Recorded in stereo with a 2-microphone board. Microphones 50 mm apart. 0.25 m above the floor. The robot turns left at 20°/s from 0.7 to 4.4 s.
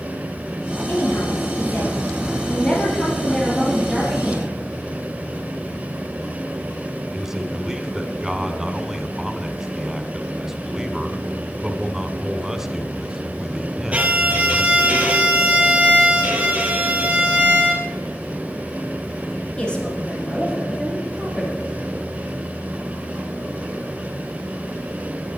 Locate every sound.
0.9 s a woman speaking: 60° left, 4.5 m; by 4.6 s 10° right, 4.5 m
7.1 s a man speaking: 10° right (ahead or behind), 1.8 m
13.9 s a violin: 30° right (ahead or behind), 2.5 m
19.6 s a woman speaking: 20° left (ahead or behind), 6 m